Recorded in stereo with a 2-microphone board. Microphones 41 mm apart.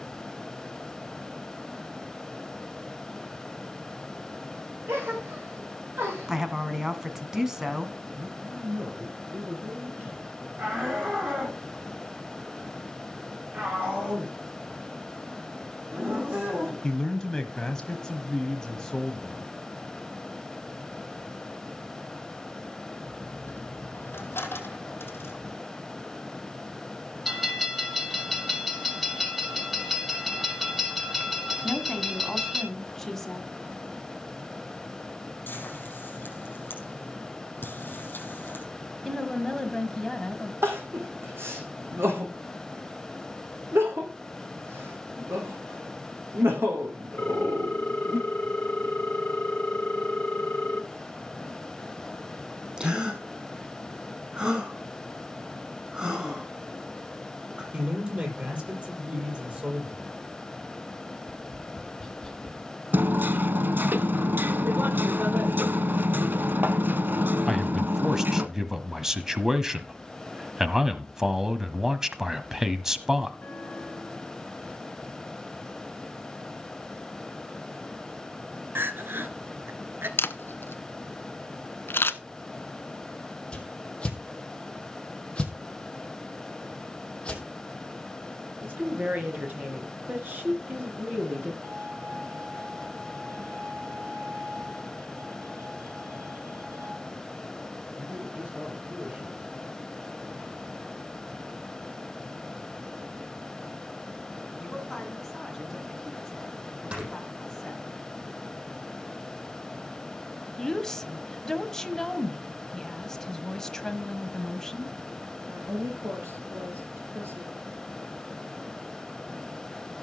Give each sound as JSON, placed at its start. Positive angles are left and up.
{"t": 4.9, "sound": "a gasp", "side_deg": -60, "distance_m": 4.0}
{"t": 6.3, "sound": "a woman speaking", "side_deg": -15, "distance_m": 1.5}
{"t": 8.2, "sound": "a man speaking", "side_deg": -45, "distance_m": 3.5}
{"t": 10.6, "sound": "a shout", "side_deg": -40, "distance_m": 8.5}
{"t": 16.8, "sound": "a man speaking", "side_deg": 15, "distance_m": 1.0}
{"t": 23.1, "sound": "a dropped coin", "side_deg": 60, "distance_m": 2.5}
{"t": 27.2, "sound": "a bell", "side_deg": -5, "distance_m": 6.5}
{"t": 31.6, "sound": "a woman speaking", "side_deg": 10, "distance_m": 1.9}
{"t": 35.5, "sound": "frying", "side_deg": 50, "distance_m": 4.0}
{"t": 39.0, "sound": "a woman speaking", "side_deg": 5, "distance_m": 1.3}
{"t": 40.6, "sound": "crying", "side_deg": -75, "distance_m": 3.0}
{"t": 47.2, "sound": "a ringtone", "side_deg": 45, "distance_m": 1.0}
{"t": 52.8, "sound": "a gasp", "side_deg": -20, "distance_m": 5.5}
{"t": 57.7, "sound": "a man speaking", "side_deg": -30, "distance_m": 6.0}
{"t": 61.3, "sound": "tapping", "side_deg": 15, "distance_m": 1.9}
{"t": 62.9, "sound": "hammering", "side_deg": -55, "distance_m": 0.8}
{"t": 67.5, "sound": "a man speaking", "side_deg": -10, "distance_m": 1.2}
{"t": 73.4, "sound": "a guitar", "side_deg": 40, "distance_m": 5.0}
{"t": 78.8, "sound": "crying", "side_deg": -65, "distance_m": 1.3}
{"t": 80.2, "sound": "a camera shutter", "side_deg": 65, "distance_m": 0.8}
{"t": 83.5, "sound": "a whoosh", "side_deg": 25, "distance_m": 2.0}
{"t": 88.6, "sound": "a woman speaking", "side_deg": -45, "distance_m": 3.5}
{"t": 91.6, "sound": "a violin", "side_deg": -65, "distance_m": 3.0}
{"t": 98.0, "sound": "a man speaking", "side_deg": -45, "distance_m": 3.0}
{"t": 104.6, "sound": "a man speaking", "side_deg": 5, "distance_m": 2.5}
{"t": 106.9, "sound": "snoring", "side_deg": -35, "distance_m": 7.5}
{"t": 110.6, "sound": "a woman speaking", "side_deg": 15, "distance_m": 0.9}
{"t": 115.5, "sound": "a woman speaking", "side_deg": -75, "distance_m": 4.0}